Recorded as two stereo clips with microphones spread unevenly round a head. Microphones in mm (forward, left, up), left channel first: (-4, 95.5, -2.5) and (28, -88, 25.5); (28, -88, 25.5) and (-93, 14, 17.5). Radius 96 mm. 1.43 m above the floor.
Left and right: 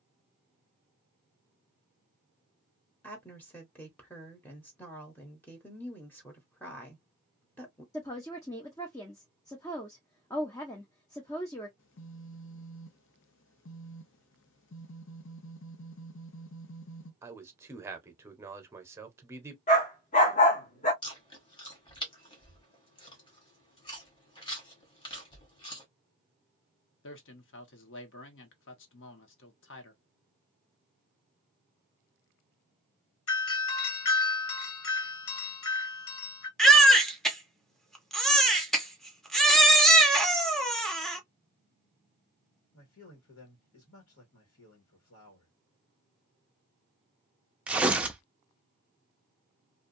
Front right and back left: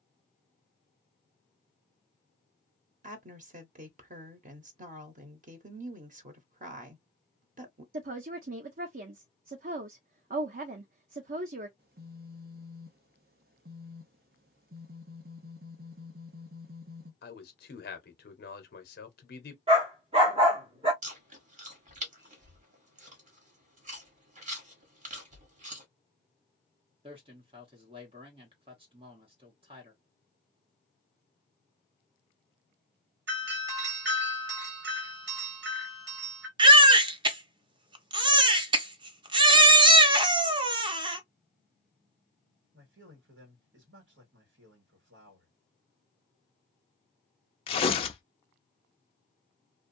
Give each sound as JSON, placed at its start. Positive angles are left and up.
{"t": 3.0, "sound": "a woman speaking", "azimuth_deg": 180, "distance_m": 0.8}
{"t": 7.9, "sound": "a woman speaking", "azimuth_deg": 170, "distance_m": 0.6}
{"t": 11.8, "sound": "a phone buzzing", "azimuth_deg": 115, "distance_m": 0.6}
{"t": 17.2, "sound": "a man speaking", "azimuth_deg": 0, "distance_m": 0.8}
{"t": 19.7, "sound": "a dog barking", "azimuth_deg": 125, "distance_m": 1.2}
{"t": 21.0, "sound": "chewing", "azimuth_deg": 165, "distance_m": 1.2}
{"t": 27.0, "sound": "a man speaking", "azimuth_deg": 75, "distance_m": 1.0}
{"t": 33.3, "sound": "a doorbell", "azimuth_deg": 115, "distance_m": 1.6}
{"t": 36.6, "sound": "a baby crying", "azimuth_deg": -165, "distance_m": 0.6}
{"t": 42.7, "sound": "a man speaking", "azimuth_deg": 125, "distance_m": 1.6}
{"t": 47.7, "sound": "tearing paper", "azimuth_deg": 10, "distance_m": 0.5}